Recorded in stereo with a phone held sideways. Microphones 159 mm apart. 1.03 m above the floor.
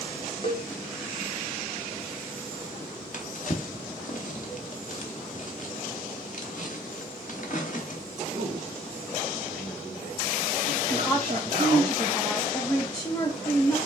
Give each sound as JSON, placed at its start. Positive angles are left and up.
{"t": 0.4, "sound": "a cowbell", "side_deg": 30, "distance_m": 0.8}
{"t": 3.1, "sound": "a drawer", "side_deg": 55, "distance_m": 0.9}
{"t": 8.3, "sound": "a man speaking", "side_deg": -40, "distance_m": 1.2}
{"t": 10.9, "sound": "a woman speaking", "side_deg": 10, "distance_m": 1.0}